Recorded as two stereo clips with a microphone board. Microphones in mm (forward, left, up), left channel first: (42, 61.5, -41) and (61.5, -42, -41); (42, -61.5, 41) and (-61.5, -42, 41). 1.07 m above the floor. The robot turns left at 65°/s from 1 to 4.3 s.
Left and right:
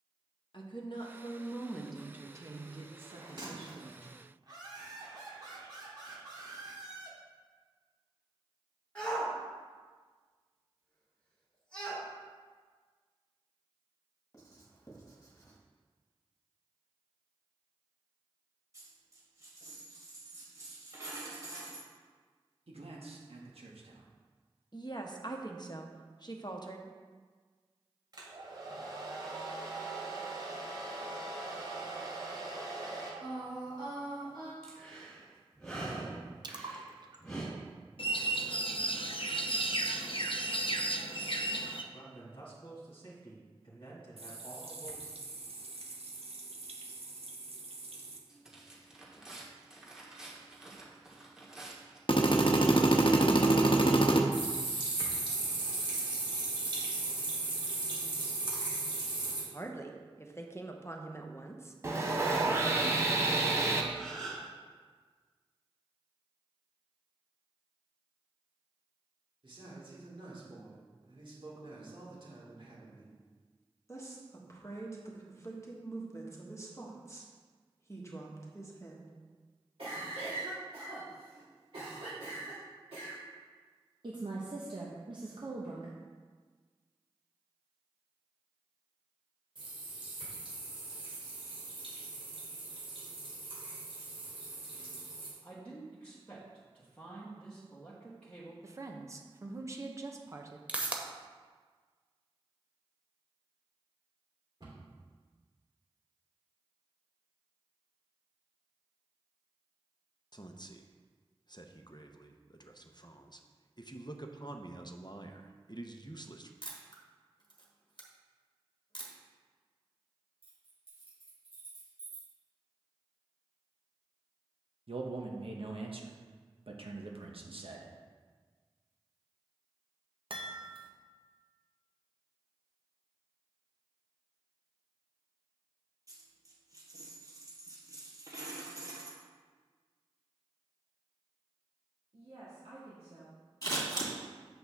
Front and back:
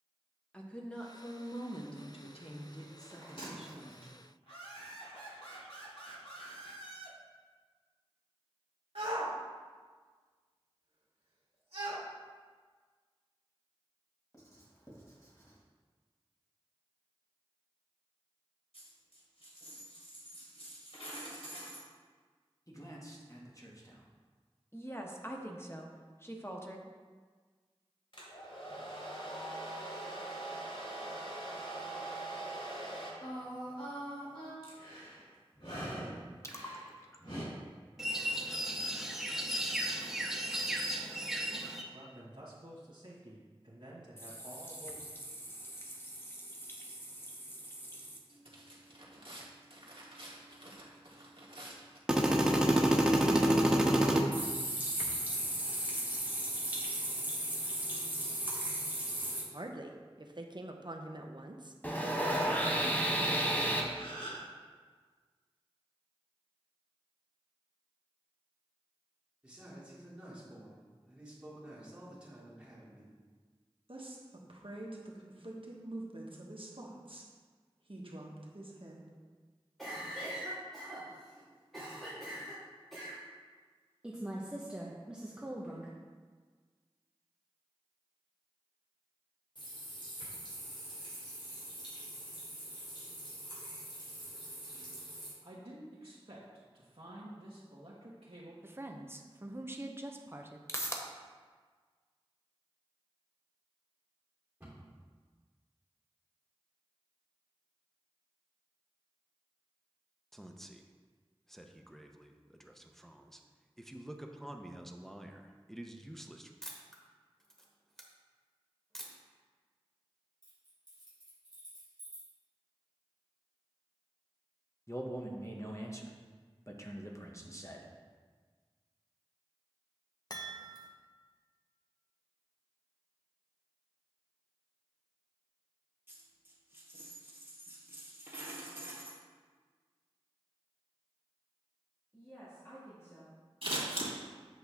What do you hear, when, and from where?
0.5 s a woman speaking: 70° left, 1.0 m; by 4.0 s 130° right, 1.0 m
3.0 s a bell: 15° right, 3 m; by 4.1 s 90° right, 3 m
4.4 s laughter: 30° right, 2.5 m
8.9 s a shout: straight behind, 1.9 m
14.3 s writing: 45° left, 1.7 m
18.7 s a dropped coin: 20° right, 2 m
22.7 s a man speaking: 65° right, 1.2 m
24.7 s a woman speaking: 55° left, 0.9 m
28.1 s a hair dryer: 35° right, 1.7 m
33.2 s singing: 40° right, 2.5 m
34.6 s breathing: 15° left, 3 m
36.4 s a splash: 60° right, 0.6 m
38.0 s a bird: 85° left, 0.7 m
41.9 s a man speaking: 140° left, 1.6 m
44.2 s a running tap: 80° right, 1.0 m
48.3 s tearing paper: 165° right, 1.4 m
52.1 s a drill: 90° left, 0.7 m
54.3 s a running tap: 115° right, 1.7 m
59.5 s a woman speaking: 155° left, 0.7 m
61.8 s sawing: 60° right, 1.0 m
63.9 s a gasp: 15° left, 1.9 m
69.4 s a man speaking: 110° right, 2.5 m
73.9 s a woman speaking: 155° left, 1.3 m
79.8 s a cough: 100° right, 2 m
84.0 s a woman speaking: 110° right, 0.9 m
89.5 s a running tap: 50° right, 2.5 m
95.4 s a man speaking: 175° left, 1.4 m
98.6 s a woman speaking: 125° right, 0.7 m
100.7 s a pop: 15° right, 0.9 m
104.6 s a cupboard door: 115° right, 3 m
110.3 s a man speaking: 75° left, 0.6 m
116.6 s a camera shutter: 75° left, 1.2 m
120.4 s keys jangling: 50° right, 3.5 m
124.9 s a man speaking: 70° right, 1.0 m
130.3 s a chime: 60° right, 0.8 m
136.1 s a dropped coin: 125° right, 1.8 m
142.1 s a woman speaking: 75° right, 1.9 m
143.6 s scissors: 150° left, 1.9 m